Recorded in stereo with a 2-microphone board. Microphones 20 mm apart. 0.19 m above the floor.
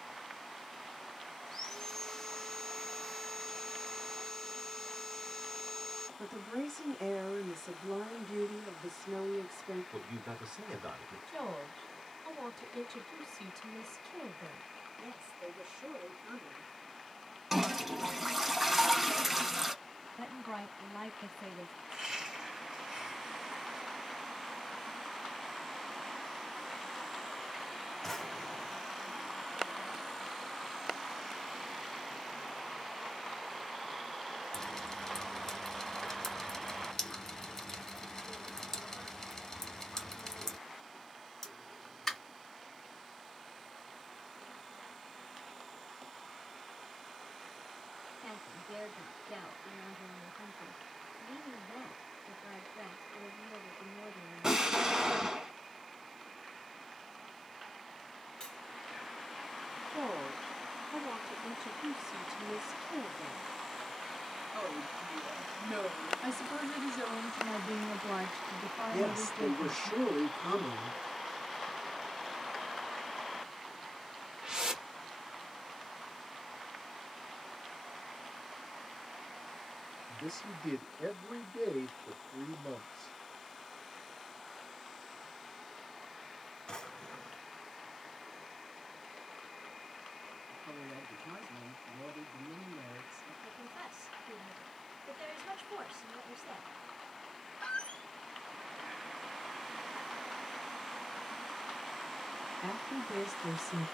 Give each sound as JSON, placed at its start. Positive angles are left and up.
{"t": 1.5, "sound": "sawing", "side_deg": 15, "distance_m": 1.2}
{"t": 6.2, "sound": "a woman speaking", "side_deg": 10, "distance_m": 1.3}
{"t": 9.9, "sound": "a man speaking", "side_deg": -40, "distance_m": 1.3}
{"t": 11.3, "sound": "a woman speaking", "side_deg": 10, "distance_m": 1.5}
{"t": 15.0, "sound": "a woman speaking", "side_deg": -40, "distance_m": 1.7}
{"t": 17.5, "sound": "a toilet flushing", "side_deg": -10, "distance_m": 0.6}
{"t": 20.2, "sound": "a woman speaking", "side_deg": 15, "distance_m": 1.2}
{"t": 21.9, "sound": "laughter", "side_deg": -25, "distance_m": 1.7}
{"t": 28.0, "sound": "a drawer", "side_deg": 10, "distance_m": 0.9}
{"t": 34.5, "sound": "dripping", "side_deg": 20, "distance_m": 1.2}
{"t": 41.4, "sound": "a pop", "side_deg": 15, "distance_m": 1.7}
{"t": 48.2, "sound": "a woman speaking", "side_deg": 0, "distance_m": 1.5}
{"t": 54.4, "sound": "an explosion", "side_deg": -30, "distance_m": 1.0}
{"t": 58.4, "sound": "cutlery clinking", "side_deg": 30, "distance_m": 1.5}
{"t": 59.9, "sound": "a woman speaking", "side_deg": -20, "distance_m": 1.5}
{"t": 64.5, "sound": "a woman speaking", "side_deg": -30, "distance_m": 1.4}
{"t": 66.2, "sound": "a woman speaking", "side_deg": 5, "distance_m": 1.2}
{"t": 68.9, "sound": "a woman speaking", "side_deg": 20, "distance_m": 1.3}
{"t": 74.4, "sound": "a whoosh", "side_deg": -30, "distance_m": 1.2}
{"t": 80.1, "sound": "a man speaking", "side_deg": 5, "distance_m": 1.2}
{"t": 86.7, "sound": "a drawer", "side_deg": 40, "distance_m": 0.9}
{"t": 90.5, "sound": "a woman speaking", "side_deg": -30, "distance_m": 2.0}
{"t": 93.4, "sound": "a woman speaking", "side_deg": -30, "distance_m": 2.0}
{"t": 97.6, "sound": "a squeak", "side_deg": 60, "distance_m": 0.8}
{"t": 102.6, "sound": "a woman speaking", "side_deg": -10, "distance_m": 1.3}